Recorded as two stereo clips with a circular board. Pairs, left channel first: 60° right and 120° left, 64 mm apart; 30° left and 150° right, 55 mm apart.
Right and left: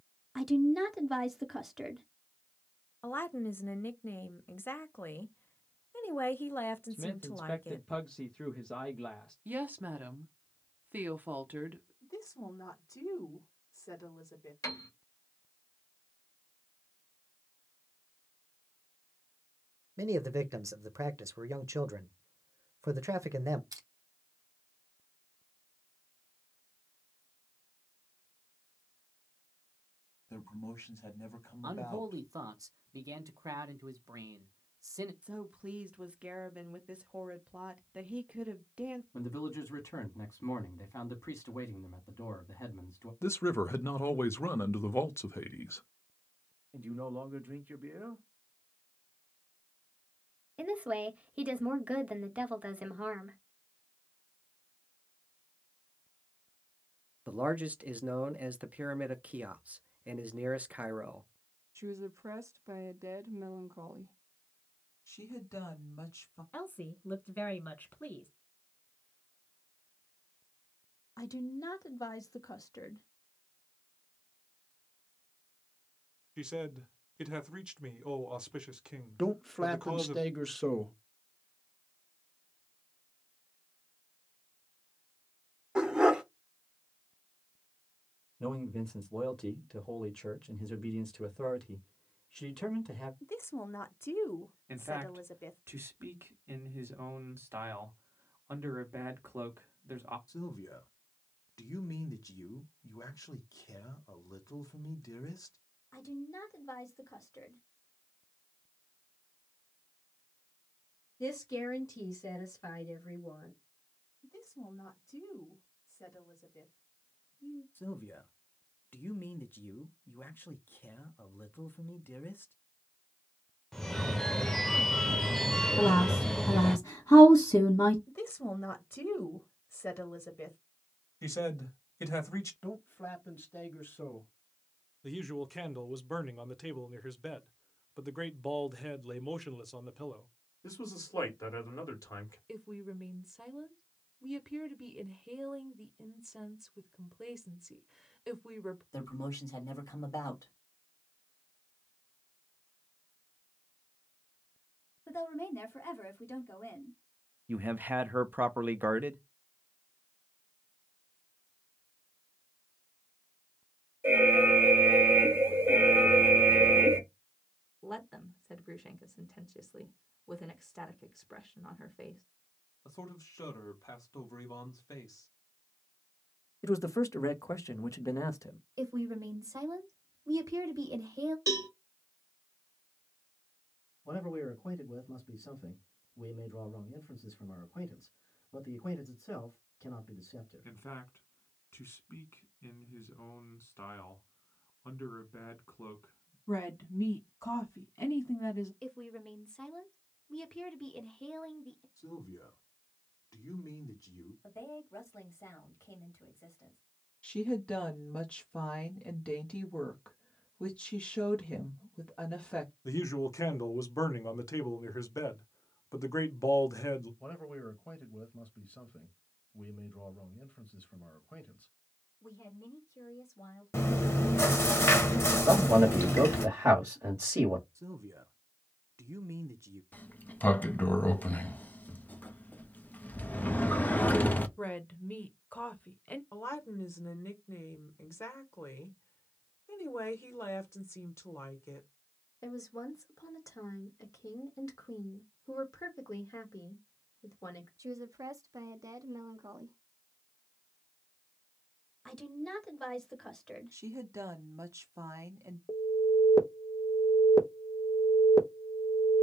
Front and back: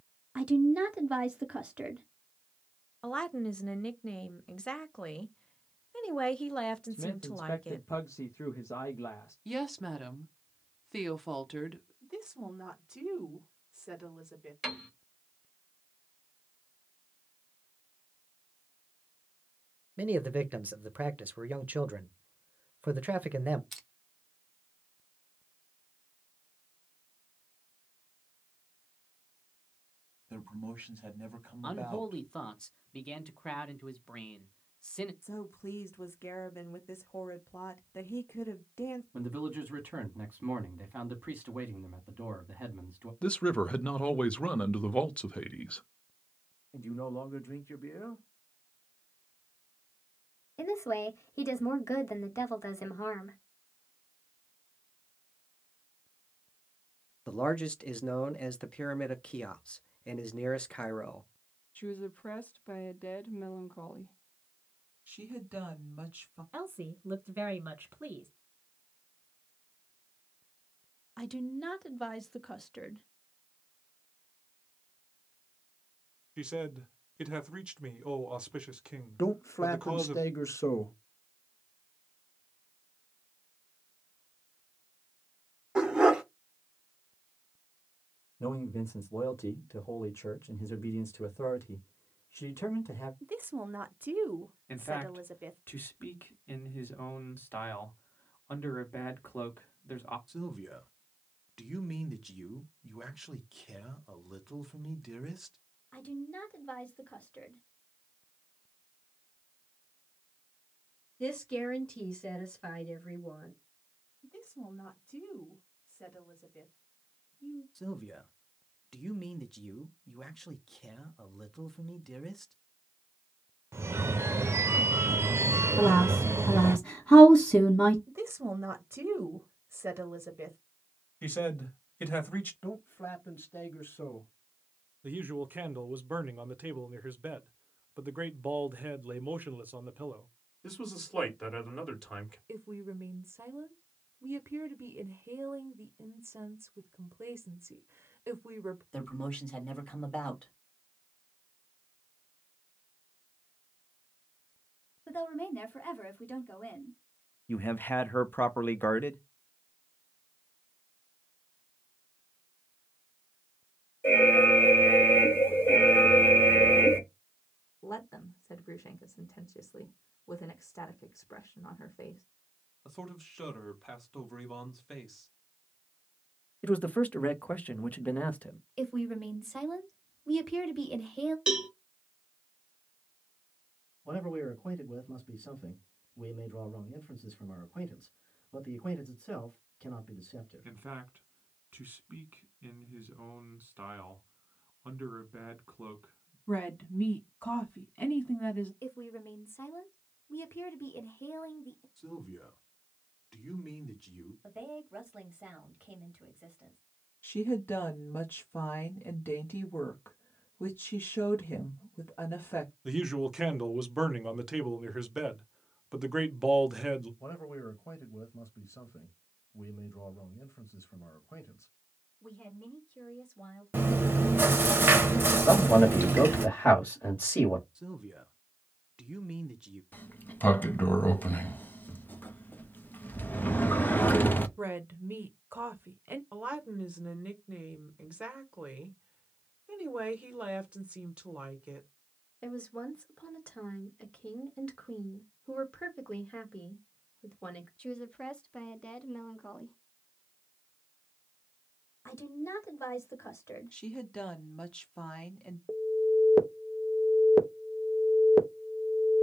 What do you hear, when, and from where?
0.3 s a woman speaking: 160° right, 0.5 m
3.0 s a woman speaking: 35° right, 0.5 m
6.9 s a man speaking: 15° left, 0.5 m
9.4 s a woman speaking: 120° left, 0.6 m
12.0 s a woman speaking: 75° right, 1.1 m
14.6 s a piano: 70° right, 1.7 m
20.0 s a man speaking: 150° left, 0.6 m
23.7 s crushing: 115° left, 1.0 m
30.3 s a man speaking: 90° right, 1.4 m
31.6 s a man speaking: 100° left, 0.7 m
35.2 s a woman speaking: 55° left, 0.8 m
39.1 s a man speaking: 95° right, 1.5 m
43.2 s a man speaking: 35° right, 0.6 m
46.7 s a man speaking: 60° left, 0.9 m
50.6 s a woman speaking: 55° left, 0.9 m
57.3 s a man speaking: 80° left, 0.5 m
61.8 s a woman speaking: 90° left, 0.6 m
65.1 s a woman speaking: 90° right, 1.8 m
66.5 s a woman speaking: 110° right, 1.2 m
71.2 s a woman speaking: 55° right, 0.6 m
76.4 s a man speaking: 175° left, 0.7 m
79.2 s a man speaking: 25° left, 0.6 m
85.8 s a dog barking: 170° left, 0.8 m
88.4 s a man speaking: 15° left, 1.1 m
93.2 s a woman speaking: 100° right, 0.5 m
94.7 s a man speaking: 75° left, 1.1 m
100.3 s a man speaking: 65° right, 0.9 m
105.9 s a woman speaking: 35° right, 1.3 m
111.2 s a woman speaking: 40° right, 1.9 m
114.2 s a woman speaking: 35° right, 1.5 m
117.8 s a man speaking: 50° right, 0.6 m
123.7 s a phone ringing: 140° right, 0.6 m
125.8 s a woman speaking: 35° right, 1.8 m
128.1 s a woman speaking: 105° right, 0.8 m
131.2 s a man speaking: 25° right, 1.3 m
132.6 s a man speaking: 10° right, 1.3 m
135.0 s a man speaking: 150° right, 0.6 m
140.6 s a man speaking: 55° right, 1.8 m
142.5 s a woman speaking: 155° right, 0.6 m
148.9 s a man speaking: 45° right, 1.4 m
155.1 s a woman speaking: 25° right, 1.1 m
157.5 s a man speaking: 70° left, 0.5 m
164.0 s an alarm: 75° left, 1.5 m
167.8 s a woman speaking: 25° left, 0.9 m
172.8 s a man speaking: 60° right, 1.1 m
176.6 s a man speaking: 30° right, 0.6 m
178.8 s a woman speaking: 115° left, 1.3 m
181.5 s a cowbell: 135° left, 1.4 m
184.1 s a man speaking: 45° right, 2 m
190.6 s a man speaking: 100° right, 1.4 m
196.5 s a woman speaking: 30° right, 1.5 m
198.8 s a woman speaking: 15° left, 1.0 m
202.0 s a man speaking: 60° right, 1.5 m
204.4 s a woman speaking: 85° right, 1.6 m
207.2 s a woman speaking: straight ahead, 0.8 m
212.8 s a man speaking: 70° right, 0.7 m
217.2 s a man speaking: 5° left, 1.0 m
222.2 s a woman speaking: 45° right, 1.4 m
223.7 s chewing: 100° right, 0.9 m
225.5 s a man speaking: 85° left, 1.2 m
227.8 s a man speaking: 140° left, 0.5 m
229.9 s a sliding door: 10° right, 0.5 m
234.6 s a woman speaking: 120° right, 0.7 m
236.3 s a woman speaking: 90° right, 1.0 m
242.4 s a woman speaking: 35° right, 1.3 m
247.8 s a woman speaking: 100° left, 0.6 m
252.1 s a woman speaking: 20° left, 1.1 m
253.7 s a woman speaking: 100° left, 0.9 m
255.7 s an alarm: 50° right, 0.6 m